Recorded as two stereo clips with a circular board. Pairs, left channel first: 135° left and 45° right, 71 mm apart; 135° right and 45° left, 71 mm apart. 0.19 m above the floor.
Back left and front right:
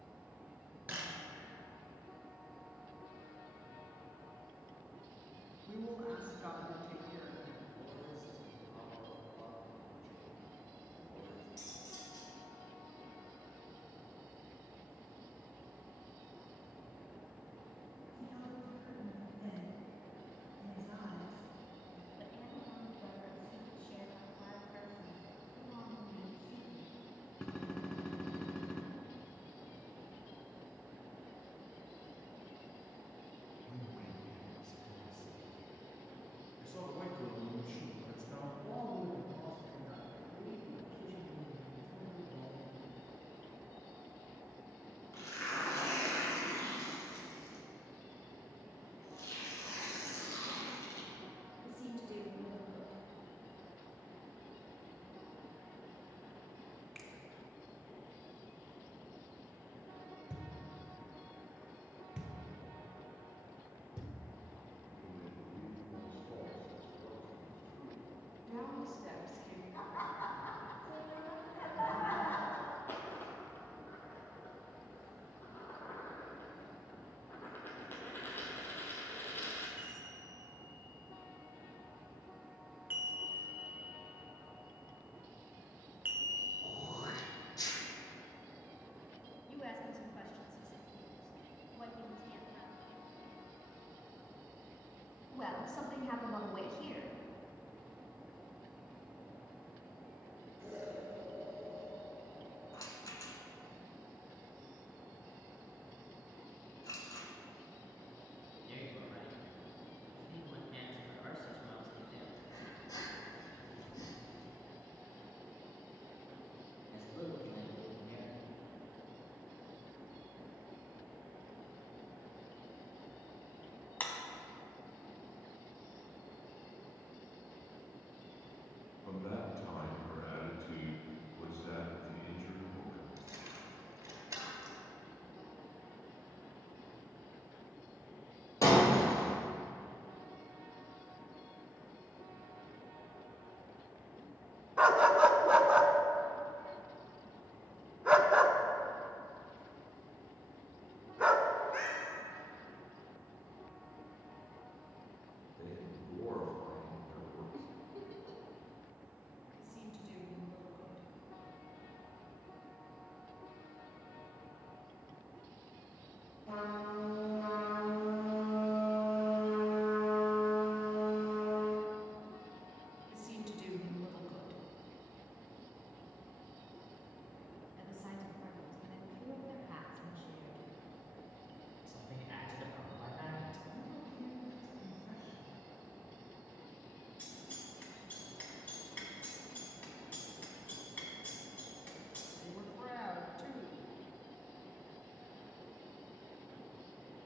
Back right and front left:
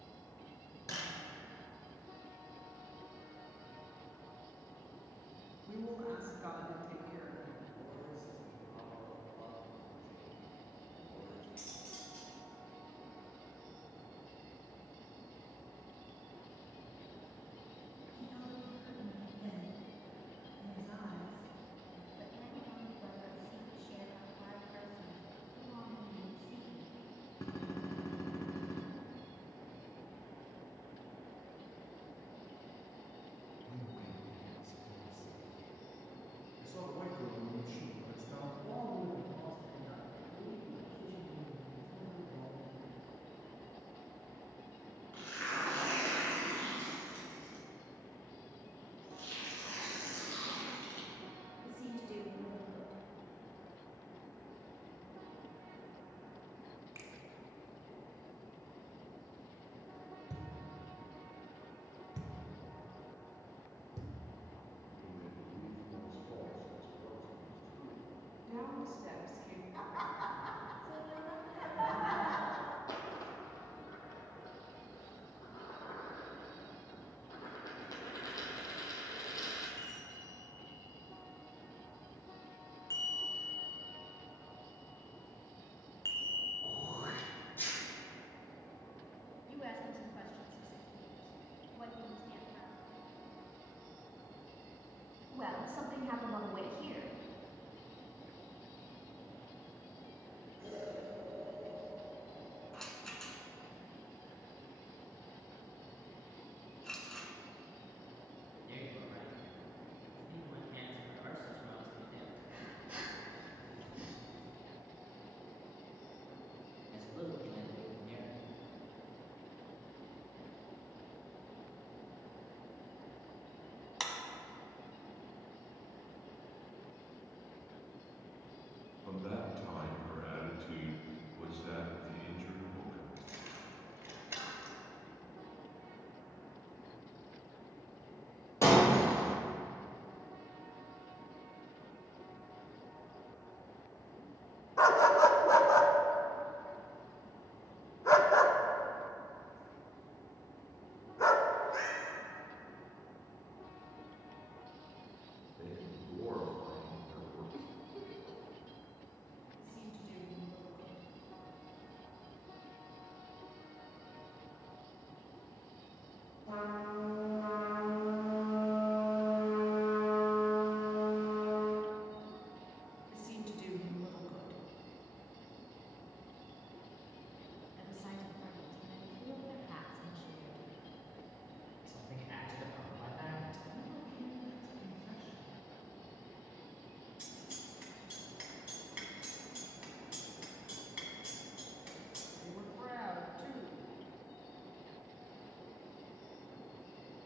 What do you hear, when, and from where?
0.9 s a camera shutter: 105° right, 1.6 m
5.7 s a woman speaking: 15° left, 1.3 m
7.7 s a man speaking: 135° right, 2.5 m
11.6 s cutlery clinking: 155° left, 2.5 m
18.1 s a woman speaking: 70° right, 2.5 m
22.2 s a woman speaking: 150° left, 1.1 m
27.4 s a gunshot: 145° right, 0.6 m
33.7 s a man speaking: 150° right, 1.7 m
36.6 s a man speaking: 145° right, 2.5 m
38.6 s a man speaking: 90° right, 3 m
45.1 s tearing paper: 170° left, 2 m
51.6 s a woman speaking: straight ahead, 1.5 m
57.0 s a finger snap: 45° left, 1.1 m
60.3 s a thud: 30° left, 1.2 m
64.9 s a man speaking: 165° right, 3 m
68.4 s a woman speaking: 30° left, 1.6 m
69.7 s laughter: 135° left, 1.2 m
72.9 s a dropped coin: 165° right, 1.2 m
79.8 s a chime: 105° right, 0.9 m
86.6 s throat clearing: 165° left, 1.3 m
89.5 s a woman speaking: 165° right, 1.0 m
95.3 s a woman speaking: 65° left, 1.2 m
100.6 s an explosion: straight ahead, 2 m
102.7 s a rattle: 145° left, 0.8 m
108.7 s a man speaking: 60° left, 1.8 m
112.4 s breathing: 115° left, 1.2 m
116.9 s a man speaking: 120° left, 1.9 m
124.0 s a clap: 140° left, 1.0 m
129.1 s a man speaking: 140° left, 2.0 m
133.2 s keys jangling: 10° right, 2.0 m
138.6 s breaking glass: 175° left, 1.8 m
144.8 s a dog barking: 115° right, 0.5 m
151.6 s a cat meowing: 160° right, 1.9 m
155.6 s a man speaking: 110° left, 1.8 m
157.5 s a giggle: 25° right, 0.9 m
159.6 s a woman speaking: 110° right, 1.0 m
166.5 s a trumpet: 155° right, 2.5 m
173.1 s a woman speaking: 100° right, 1.0 m
177.8 s a woman speaking: 65° right, 1.1 m
181.9 s a man speaking: 5° right, 1.6 m
183.7 s a woman speaking: 130° left, 2 m
187.2 s scissors: 100° left, 1.6 m
192.3 s a woman speaking: 55° left, 1.0 m